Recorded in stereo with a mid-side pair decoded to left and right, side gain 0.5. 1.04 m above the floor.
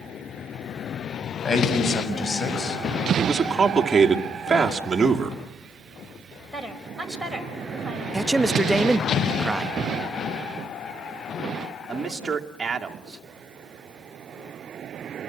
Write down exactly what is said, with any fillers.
eighteen seventy-six. It was a complicated, fast maneuver. Better. Much better. Catch him, Mister Damon. Cry. A Mister Adams.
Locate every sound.
1.4 s a man speaking: 40° left, 6 m
3.2 s a man speaking: 20° right, 2.5 m
6.5 s a woman speaking: 5° left, 5 m
8.1 s a man speaking: 10° right, 0.8 m
11.9 s a man speaking: 25° right, 2 m